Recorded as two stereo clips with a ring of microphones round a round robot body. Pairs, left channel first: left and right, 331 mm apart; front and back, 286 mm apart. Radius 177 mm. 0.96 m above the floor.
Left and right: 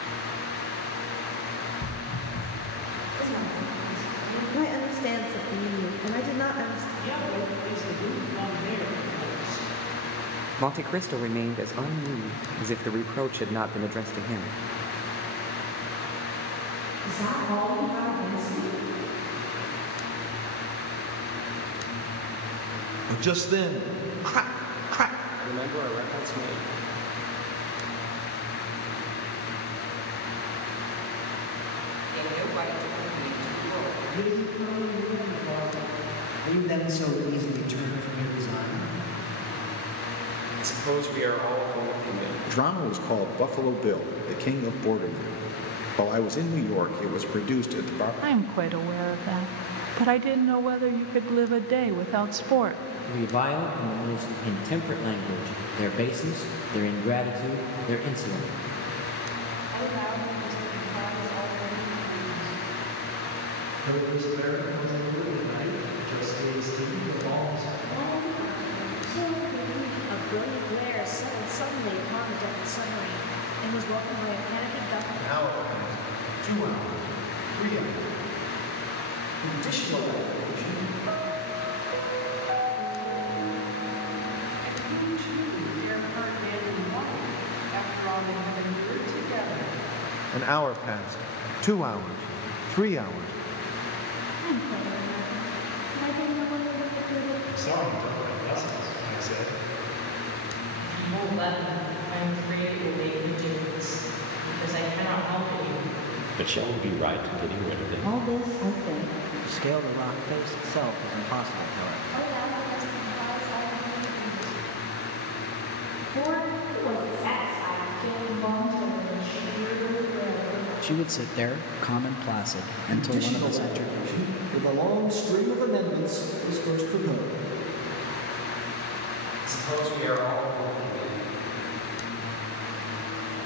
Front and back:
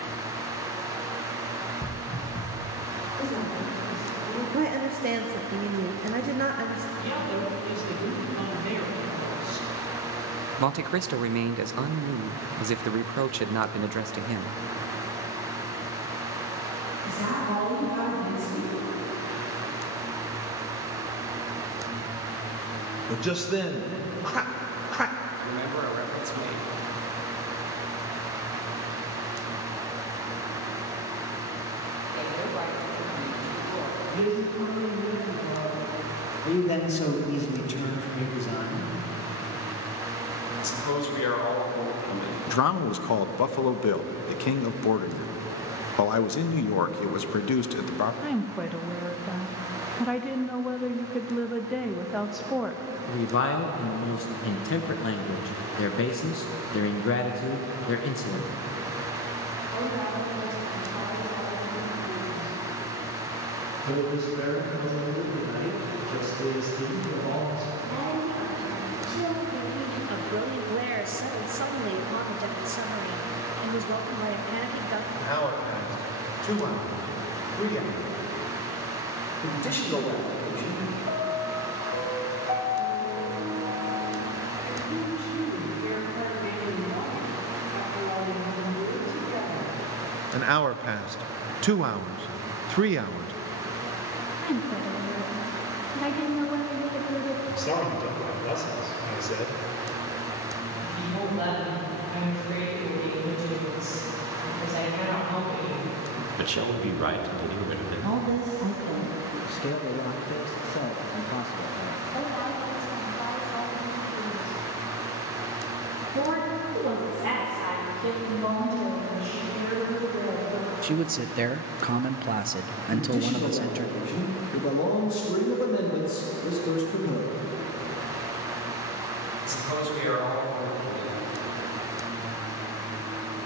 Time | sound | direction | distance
1.8 | footsteps | 75° left | 2.5 m
3.1 | a woman speaking | 90° right | 3.5 m
4.5 | a woman speaking | 135° left | 0.9 m
7.0 | a woman speaking | 160° left | 3 m
10.6 | a man speaking | 175° right | 0.5 m
17.0 | a woman speaking | straight behind | 5 m
23.1 | a man speaking | 90° right | 1.1 m
25.4 | a man speaking | 165° right | 1.2 m
32.1 | a woman speaking | 100° right | 2.5 m
34.1 | a woman speaking | 150° left | 3.5 m
36.5 | a man speaking | 65° left | 2.5 m
40.6 | a man speaking | 30° right | 1.7 m
42.5 | a man speaking | 25° left | 0.8 m
48.2 | a woman speaking | 90° right | 0.6 m
53.1 | a man speaking | 30° left | 0.9 m
59.7 | a woman speaking | 100° right | 3.5 m
63.9 | a man speaking | 130° right | 4.5 m
67.8 | a woman speaking | 150° left | 2.5 m
70.1 | a woman speaking | 135° left | 1.4 m
75.1 | a man speaking | 75° left | 4.5 m
79.4 | a man speaking | 80° left | 3.5 m
81.1 | a piano | 35° right | 1.3 m
84.6 | a woman speaking | 110° right | 2.5 m
90.3 | a man speaking | 170° left | 0.5 m
94.4 | a woman speaking | 90° left | 1.8 m
97.5 | a man speaking | 55° left | 5 m
100.8 | a woman speaking | 110° right | 5 m
106.4 | a man speaking | 155° right | 1.3 m
108.0 | a woman speaking | 175° right | 1.4 m
109.4 | a man speaking | 60° right | 0.9 m
112.1 | a woman speaking | 85° right | 2.5 m
116.2 | a woman speaking | 135° left | 2 m
118.2 | a woman speaking | 110° left | 5 m
120.8 | a man speaking | 140° left | 0.6 m
122.9 | a man speaking | 65° right | 1.3 m
129.4 | a man speaking | 170° left | 5 m